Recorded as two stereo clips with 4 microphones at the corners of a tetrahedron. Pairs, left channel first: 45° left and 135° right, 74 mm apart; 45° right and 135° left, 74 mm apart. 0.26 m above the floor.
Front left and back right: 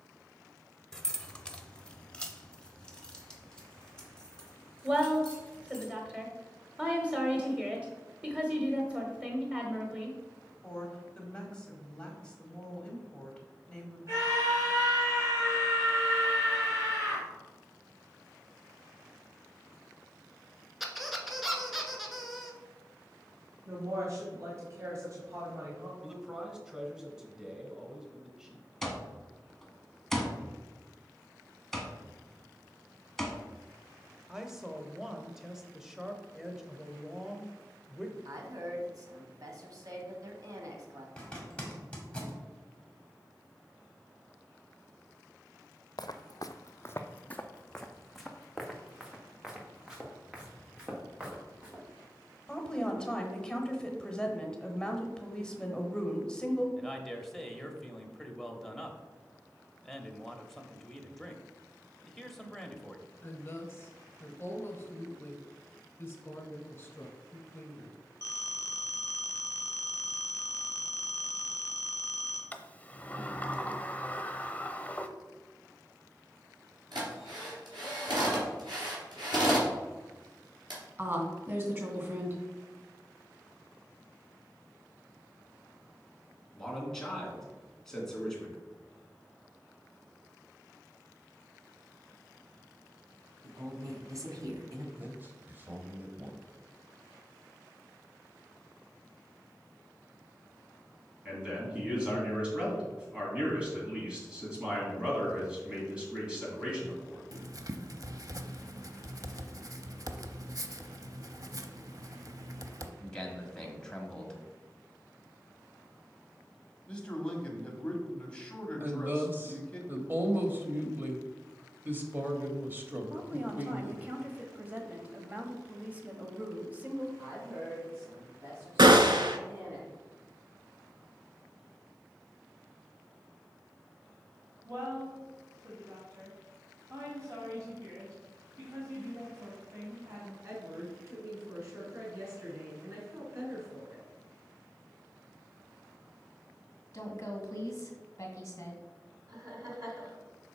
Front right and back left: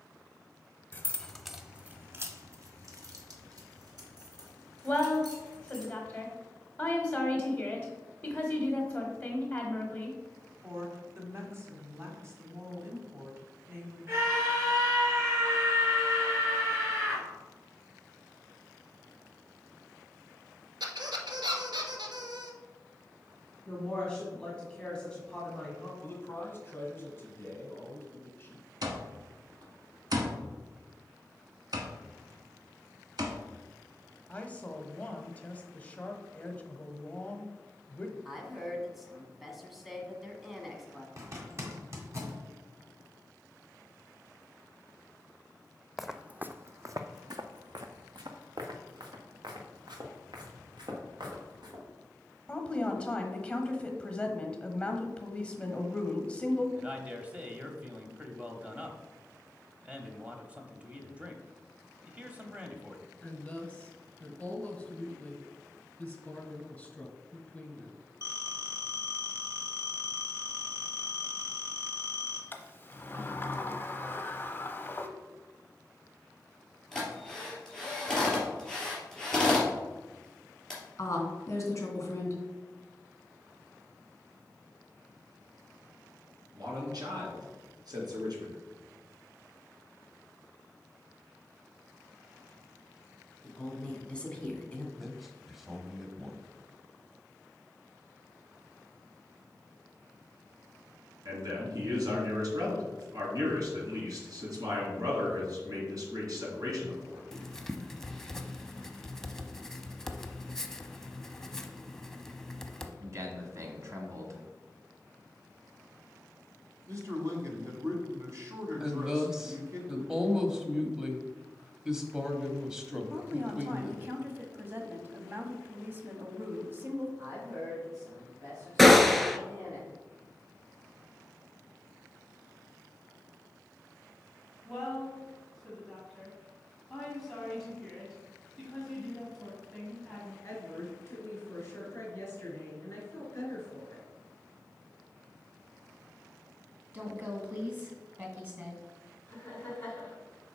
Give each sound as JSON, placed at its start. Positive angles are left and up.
{"t": 0.9, "sound": "keys jangling", "azimuth_deg": -30, "distance_m": 0.8}
{"t": 4.8, "sound": "a woman speaking", "azimuth_deg": -80, "distance_m": 1.0}
{"t": 10.6, "sound": "a woman speaking", "azimuth_deg": 115, "distance_m": 1.9}
{"t": 14.1, "sound": "a scream", "azimuth_deg": -170, "distance_m": 3.0}
{"t": 20.8, "sound": "a squeak", "azimuth_deg": 135, "distance_m": 1.2}
{"t": 23.6, "sound": "a woman speaking", "azimuth_deg": -115, "distance_m": 1.5}
{"t": 26.0, "sound": "a man speaking", "azimuth_deg": -60, "distance_m": 1.5}
{"t": 28.8, "sound": "an alarm clock", "azimuth_deg": 130, "distance_m": 1.3}
{"t": 34.3, "sound": "a woman speaking", "azimuth_deg": -60, "distance_m": 0.9}
{"t": 38.2, "sound": "a woman speaking", "azimuth_deg": -135, "distance_m": 1.8}
{"t": 41.2, "sound": "a zipper", "azimuth_deg": 115, "distance_m": 2.0}
{"t": 46.0, "sound": "footsteps", "azimuth_deg": 50, "distance_m": 0.6}
{"t": 52.5, "sound": "a woman speaking", "azimuth_deg": -10, "distance_m": 1.1}
{"t": 56.8, "sound": "a man speaking", "azimuth_deg": 125, "distance_m": 0.9}
{"t": 63.2, "sound": "a woman speaking", "azimuth_deg": 15, "distance_m": 1.1}
{"t": 68.2, "sound": "a phone ringing", "azimuth_deg": 95, "distance_m": 1.2}
{"t": 72.5, "sound": "a sliding door", "azimuth_deg": -15, "distance_m": 0.8}
{"t": 76.9, "sound": "a drill", "azimuth_deg": -125, "distance_m": 3.5}
{"t": 81.0, "sound": "a woman speaking", "azimuth_deg": -85, "distance_m": 2.5}
{"t": 86.5, "sound": "a man speaking", "azimuth_deg": 130, "distance_m": 2.5}
{"t": 93.4, "sound": "a woman speaking", "azimuth_deg": -115, "distance_m": 1.7}
{"t": 95.0, "sound": "a man speaking", "azimuth_deg": -135, "distance_m": 1.2}
{"t": 101.2, "sound": "a man speaking", "azimuth_deg": 150, "distance_m": 3.0}
{"t": 107.3, "sound": "writing", "azimuth_deg": -125, "distance_m": 0.6}
{"t": 113.0, "sound": "a man speaking", "azimuth_deg": 125, "distance_m": 1.6}
{"t": 116.9, "sound": "a man speaking", "azimuth_deg": 115, "distance_m": 1.5}
{"t": 118.8, "sound": "a woman speaking", "azimuth_deg": -150, "distance_m": 1.0}
{"t": 123.1, "sound": "a woman speaking", "azimuth_deg": 175, "distance_m": 1.2}
{"t": 127.2, "sound": "a woman speaking", "azimuth_deg": 170, "distance_m": 2.5}
{"t": 128.8, "sound": "a gunshot", "azimuth_deg": -135, "distance_m": 0.6}
{"t": 134.7, "sound": "a woman speaking", "azimuth_deg": -130, "distance_m": 1.9}
{"t": 140.4, "sound": "a woman speaking", "azimuth_deg": -95, "distance_m": 3.5}
{"t": 146.9, "sound": "a woman speaking", "azimuth_deg": 80, "distance_m": 2.0}
{"t": 149.3, "sound": "laughter", "azimuth_deg": -110, "distance_m": 2.0}